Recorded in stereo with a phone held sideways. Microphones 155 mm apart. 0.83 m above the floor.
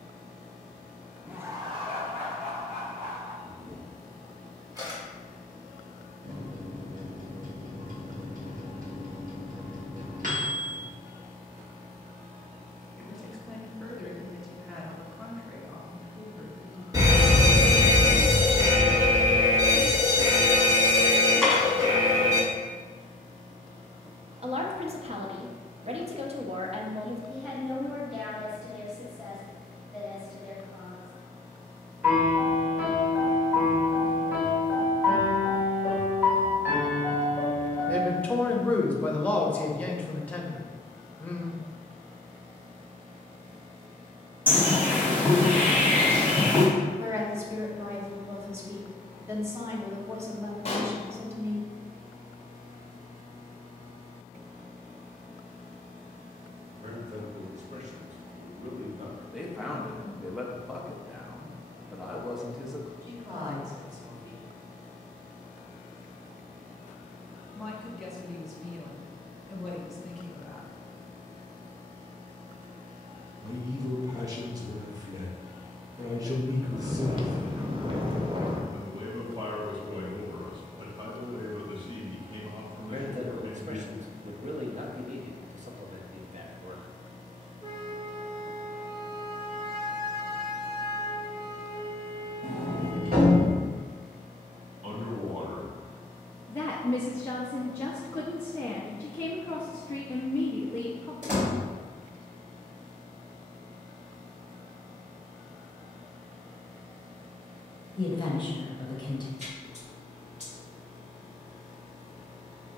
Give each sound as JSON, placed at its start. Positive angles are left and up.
{"t": 1.2, "sound": "laughter", "side_deg": -5, "distance_m": 0.7}
{"t": 3.4, "sound": "a camera shutter", "side_deg": -25, "distance_m": 1.4}
{"t": 6.2, "sound": "a microwave", "side_deg": -60, "distance_m": 0.9}
{"t": 13.0, "sound": "a woman speaking", "side_deg": 0, "distance_m": 1.0}
{"t": 16.9, "sound": "a fire alarm", "side_deg": -25, "distance_m": 1.3}
{"t": 21.4, "sound": "dishes clattering", "side_deg": 0, "distance_m": 1.1}
{"t": 24.4, "sound": "a woman speaking", "side_deg": -45, "distance_m": 0.7}
{"t": 27.3, "sound": "a woman speaking", "side_deg": -5, "distance_m": 1.1}
{"t": 32.0, "sound": "a piano", "side_deg": -15, "distance_m": 1.2}
{"t": 37.9, "sound": "a man speaking", "side_deg": 10, "distance_m": 0.7}
{"t": 44.5, "sound": "a bird", "side_deg": -10, "distance_m": 1.3}
{"t": 47.0, "sound": "a woman speaking", "side_deg": -20, "distance_m": 0.8}
{"t": 50.6, "sound": "a pop", "side_deg": 40, "distance_m": 0.7}
{"t": 56.7, "sound": "a man speaking", "side_deg": -50, "distance_m": 0.8}
{"t": 59.3, "sound": "a man speaking", "side_deg": 0, "distance_m": 0.6}
{"t": 63.0, "sound": "a man speaking", "side_deg": -25, "distance_m": 1.4}
{"t": 67.5, "sound": "a woman speaking", "side_deg": 0, "distance_m": 1.3}
{"t": 73.4, "sound": "a man speaking", "side_deg": -25, "distance_m": 0.7}
{"t": 76.7, "sound": "snoring", "side_deg": -30, "distance_m": 0.6}
{"t": 78.7, "sound": "a man speaking", "side_deg": -35, "distance_m": 1.0}
{"t": 82.8, "sound": "a man speaking", "side_deg": -50, "distance_m": 0.7}
{"t": 87.6, "sound": "a flute", "side_deg": -20, "distance_m": 1.1}
{"t": 92.4, "sound": "a sliding door", "side_deg": -70, "distance_m": 1.2}
{"t": 94.8, "sound": "a man speaking", "side_deg": -55, "distance_m": 1.4}
{"t": 96.5, "sound": "a woman speaking", "side_deg": 15, "distance_m": 0.5}
{"t": 101.2, "sound": "a door slam", "side_deg": -60, "distance_m": 1.9}
{"t": 108.0, "sound": "a woman speaking", "side_deg": 30, "distance_m": 1.0}
{"t": 109.4, "sound": "a splash", "side_deg": -50, "distance_m": 1.5}